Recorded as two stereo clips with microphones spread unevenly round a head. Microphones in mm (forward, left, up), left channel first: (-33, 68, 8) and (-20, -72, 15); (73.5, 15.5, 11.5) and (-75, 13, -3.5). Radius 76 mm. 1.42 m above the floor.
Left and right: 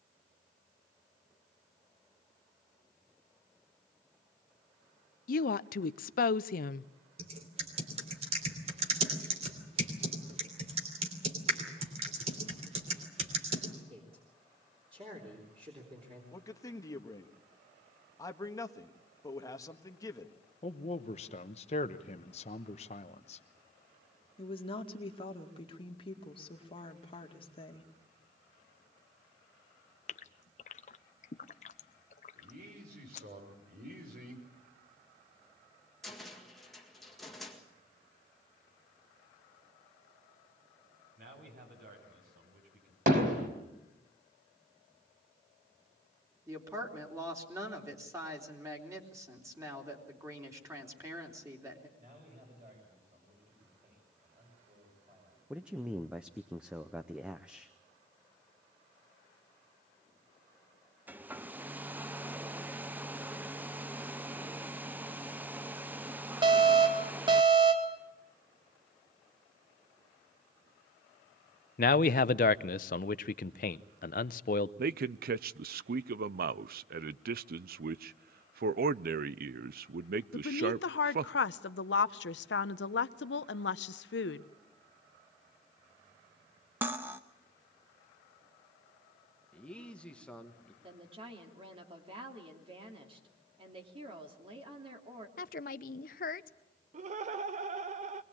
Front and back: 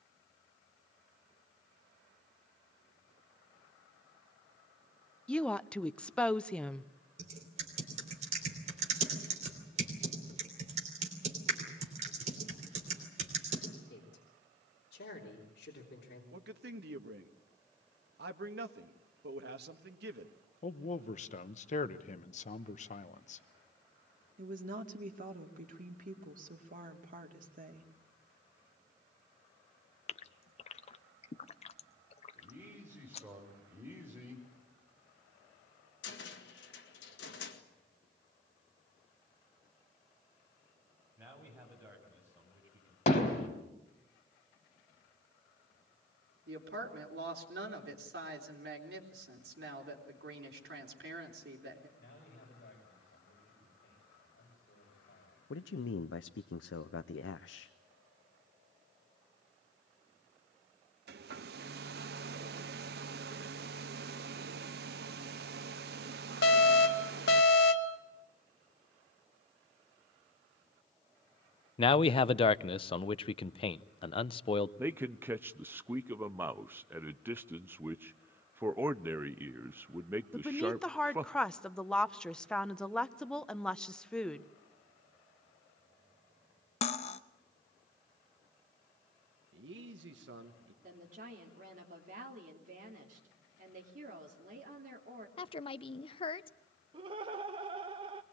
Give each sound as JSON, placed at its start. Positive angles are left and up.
{"t": 5.3, "sound": "a woman speaking", "azimuth_deg": 85, "distance_m": 0.5}
{"t": 7.2, "sound": "typing on a keyboard", "azimuth_deg": -130, "distance_m": 3.5}
{"t": 13.9, "sound": "a man speaking", "azimuth_deg": -25, "distance_m": 3.5}
{"t": 16.3, "sound": "a man speaking", "azimuth_deg": 165, "distance_m": 1.5}
{"t": 20.6, "sound": "a man speaking", "azimuth_deg": 40, "distance_m": 1.0}
{"t": 24.4, "sound": "a woman speaking", "azimuth_deg": 145, "distance_m": 2.0}
{"t": 30.1, "sound": "a gasp", "azimuth_deg": 50, "distance_m": 0.6}
{"t": 32.4, "sound": "a man speaking", "azimuth_deg": -100, "distance_m": 5.5}
{"t": 36.0, "sound": "a cupboard door", "azimuth_deg": 5, "distance_m": 1.8}
{"t": 41.2, "sound": "a man speaking", "azimuth_deg": -100, "distance_m": 7.0}
{"t": 43.1, "sound": "hammering", "azimuth_deg": -45, "distance_m": 4.0}
{"t": 46.5, "sound": "a woman speaking", "azimuth_deg": -155, "distance_m": 3.5}
{"t": 52.0, "sound": "a man speaking", "azimuth_deg": -35, "distance_m": 7.0}
{"t": 55.5, "sound": "a man speaking", "azimuth_deg": 0, "distance_m": 0.6}
{"t": 61.1, "sound": "a hair dryer", "azimuth_deg": -165, "distance_m": 0.6}
{"t": 66.4, "sound": "an alarm", "azimuth_deg": -20, "distance_m": 1.2}
{"t": 71.8, "sound": "a man speaking", "azimuth_deg": 55, "distance_m": 0.5}
{"t": 74.8, "sound": "a man speaking", "azimuth_deg": -105, "distance_m": 0.5}
{"t": 80.3, "sound": "a woman speaking", "azimuth_deg": 85, "distance_m": 0.7}
{"t": 86.8, "sound": "cutlery clinking", "azimuth_deg": -15, "distance_m": 0.8}
{"t": 89.5, "sound": "a man speaking", "azimuth_deg": 180, "distance_m": 1.4}
{"t": 90.8, "sound": "a woman speaking", "azimuth_deg": -135, "distance_m": 3.0}
{"t": 95.4, "sound": "a woman speaking", "azimuth_deg": 60, "distance_m": 0.7}
{"t": 96.9, "sound": "laughter", "azimuth_deg": -125, "distance_m": 0.6}